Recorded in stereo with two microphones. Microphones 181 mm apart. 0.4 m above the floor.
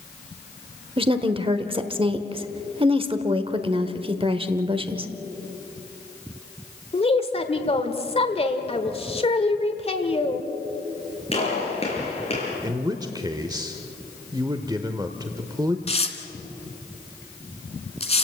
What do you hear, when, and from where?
1.0 s a woman speaking: 30° right (ahead or behind), 1.1 m
6.9 s a woman speaking: 35° left (ahead or behind), 1.6 m
11.3 s a gunshot: 35° left (ahead or behind), 6 m
12.6 s a man speaking: 25° right (ahead or behind), 0.9 m
15.9 s tearing paper: 35° left (ahead or behind), 1.6 m